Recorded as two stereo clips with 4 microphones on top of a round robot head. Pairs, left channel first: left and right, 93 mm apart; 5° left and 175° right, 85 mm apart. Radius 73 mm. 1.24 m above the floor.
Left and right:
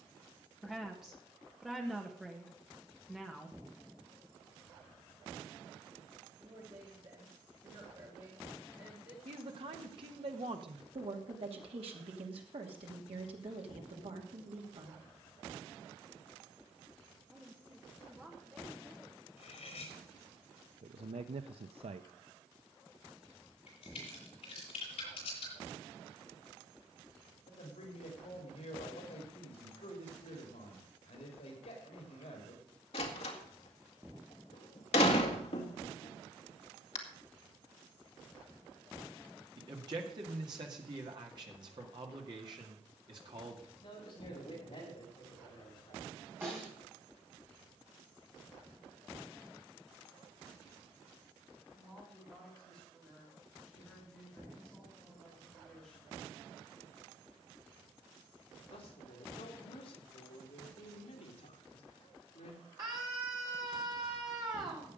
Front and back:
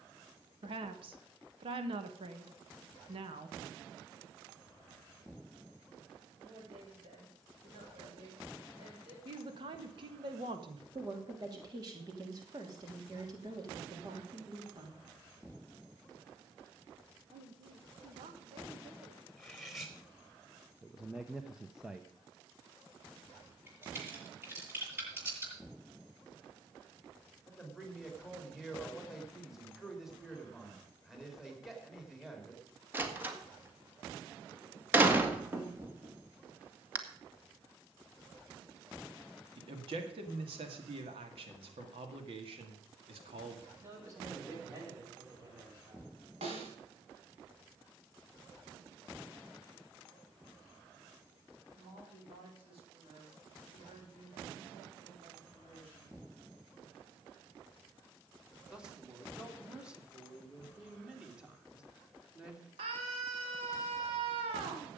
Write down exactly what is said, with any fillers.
Perhaps, but I'm not afraid. Now. He's the kind of king they wanted. The work of education begins first in the irritability of the Barton Levi. It was a magnificent sight. Let them bring me a comb here or what they please and through this beard of mine, and if they get anything out of it. The objective necessity of actions from obligation is called. No, it was never a great benefit for the Polaris family. Molly likes this prayer. She heard me recite from Revelation. Thus the Lord dealt mercifully with me many times, and I. Ah!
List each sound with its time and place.
0.6 s a woman speaking: 175° right, 1.9 m
6.4 s a woman speaking: 135° right, 8 m
9.2 s a woman speaking: 130° right, 1.6 m
10.9 s a woman speaking: 120° right, 2.5 m
17.3 s a woman speaking: 170° right, 1.4 m
19.4 s cutlery clinking: 95° left, 3 m
20.8 s a man speaking: 90° right, 0.7 m
23.7 s a crack: 125° left, 8.5 m
27.5 s a man speaking: 100° left, 3.5 m
32.9 s a door slam: 120° left, 2 m
39.6 s a man speaking: 140° right, 2 m
43.8 s a man speaking: 135° left, 9 m
46.4 s a snare drum: 165° right, 5 m
51.7 s a woman speaking: 170° right, 7 m
58.7 s a man speaking: 105° left, 3 m
62.8 s a scream: 150° right, 4 m